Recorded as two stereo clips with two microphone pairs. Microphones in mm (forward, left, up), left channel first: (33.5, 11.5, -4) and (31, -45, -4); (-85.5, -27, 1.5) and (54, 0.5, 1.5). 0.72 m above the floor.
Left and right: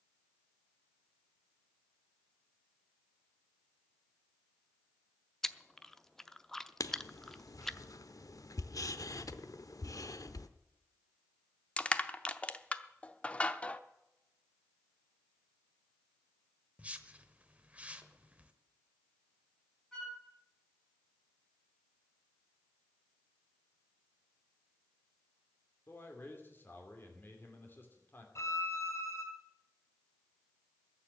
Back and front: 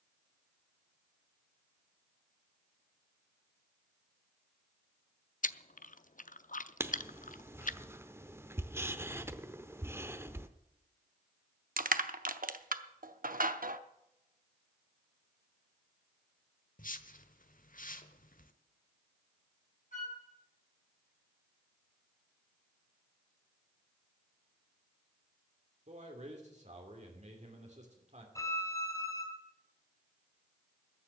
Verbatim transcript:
So I raised his salary and made him an assistant typist.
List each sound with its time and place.
5.4 s chewing: 175° left, 0.5 m
6.8 s writing: 85° left, 0.7 m
11.8 s crushing: 20° left, 0.7 m
16.8 s a whoosh: 155° right, 1.0 m
19.9 s a flute: 170° left, 6 m
25.9 s a man speaking: 40° left, 2.5 m
28.4 s a violin: 125° left, 2.5 m